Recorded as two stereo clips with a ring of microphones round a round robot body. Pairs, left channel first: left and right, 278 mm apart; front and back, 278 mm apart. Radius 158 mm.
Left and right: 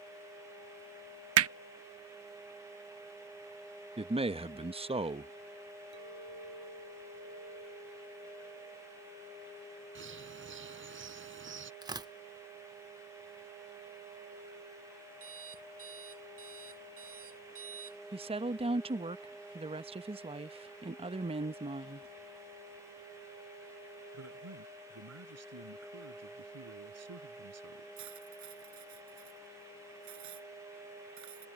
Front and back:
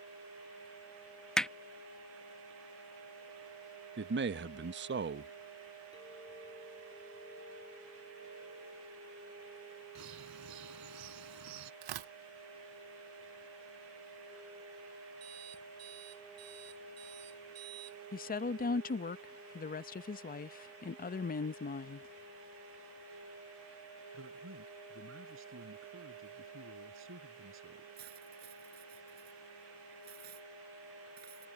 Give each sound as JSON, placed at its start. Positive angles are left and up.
{"t": 1.4, "sound": "hammering", "azimuth_deg": -85}
{"t": 4.0, "sound": "a man speaking", "azimuth_deg": -150}
{"t": 5.9, "sound": "a clink", "azimuth_deg": -80}
{"t": 9.9, "sound": "a bird", "azimuth_deg": -140}
{"t": 11.8, "sound": "tearing paper", "azimuth_deg": -165}
{"t": 15.2, "sound": "an alarm clock", "azimuth_deg": -135}
{"t": 18.1, "sound": "a woman speaking", "azimuth_deg": -35}
{"t": 24.1, "sound": "a man speaking", "azimuth_deg": -125}
{"t": 28.0, "sound": "cutlery clinking", "azimuth_deg": -115}